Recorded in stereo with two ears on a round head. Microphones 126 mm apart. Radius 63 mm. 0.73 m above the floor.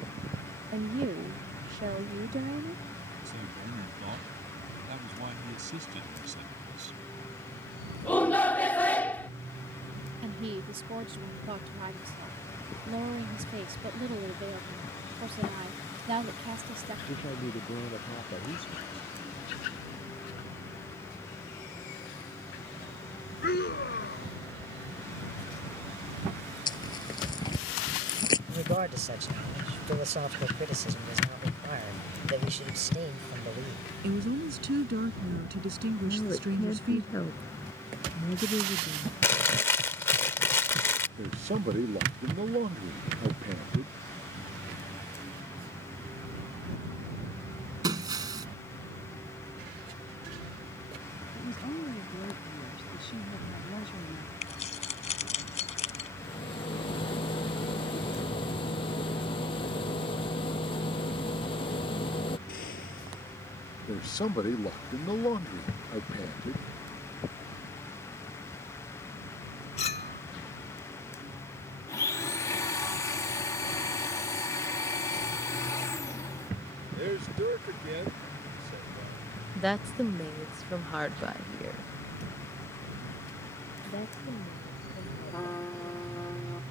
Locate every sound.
0.7 s a woman speaking: 60° right (ahead or behind)
3.2 s a man speaking: 50° right (ahead or behind)
8.1 s a shout: 15° left (ahead or behind)
10.2 s a woman speaking: 40° right (ahead or behind)
17.1 s a man speaking: 40° left (ahead or behind)
23.4 s a scream: 80° left
26.7 s tearing paper: 30° left (ahead or behind)
28.5 s a man speaking: 50° right (ahead or behind)
34.0 s a woman speaking: 70° right (ahead or behind)
36.0 s a woman speaking: 25° left (ahead or behind)
39.2 s chewing: 15° left (ahead or behind)
41.2 s a man speaking: 50° right (ahead or behind)
47.8 s breaking glass: 30° right (ahead or behind)
51.4 s a woman speaking: 35° left (ahead or behind)
54.4 s keys jangling: 50° left (ahead or behind)
56.2 s a rattle: 35° left (ahead or behind)
62.5 s an explosion: 70° left (ahead or behind)
63.9 s a man speaking: 30° left (ahead or behind)
69.8 s a clink: 45° left (ahead or behind)
71.9 s a blender: 20° left (ahead or behind)
77.0 s a man speaking: 70° right (ahead or behind)
79.5 s a woman speaking: centre (ahead or behind)
83.8 s a woman speaking: 60° left (ahead or behind)
85.3 s a trumpet: 20° left (ahead or behind)